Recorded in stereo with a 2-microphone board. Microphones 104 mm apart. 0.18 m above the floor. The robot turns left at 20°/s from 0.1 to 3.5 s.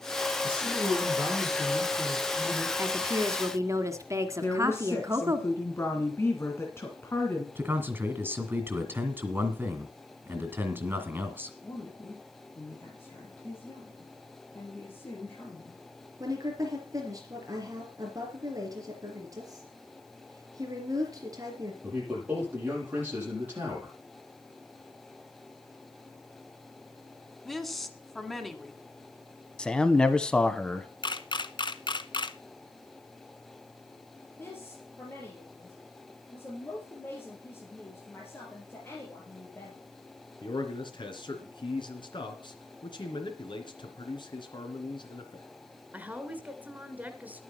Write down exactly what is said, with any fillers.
Volunteers will be noticed bags of there coffee and cocoa, including Brownie Beaver, that took part in. To concentrate is simply to attend to one thing and attend to nothing else. When Agrippa had finished what I have above related at Berytus, he removed to Tiberias. So he put both the young princes in the tower. This for many reasons. Sam never saw her. This for many reasons is a most amazing piece of news to myself and to anyone who knew Ben. The organist has certain keys and stops which he manipulates to produce his harmonies and effects. I always get some on deck to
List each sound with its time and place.
0.4 s a man speaking: 120° right, 9 m; by 2.7 s 165° right, 9 m
2.8 s a woman speaking: 20° right (ahead or behind), 1.6 m; by 5.4 s 30° right (ahead or behind), 1.6 m
4.4 s a woman speaking: 25° left (ahead or behind), 2 m
7.5 s a man speaking: 20° right (ahead or behind), 2 m
11.6 s a woman speaking: 20° left (ahead or behind), 5.5 m
16.2 s a woman speaking: 35° right (ahead or behind), 4 m
21.8 s a man speaking: 15° right (ahead or behind), 7 m
27.4 s a woman speaking: centre (ahead or behind), 1.6 m
29.6 s a man speaking: 10° left (ahead or behind), 1.0 m
31.0 s a camera shutter: 50° left (ahead or behind), 0.8 m
34.4 s a woman speaking: 25° left (ahead or behind), 3 m
40.4 s a man speaking: 55° left (ahead or behind), 2.5 m
45.9 s a woman speaking: 15° right (ahead or behind), 1.7 m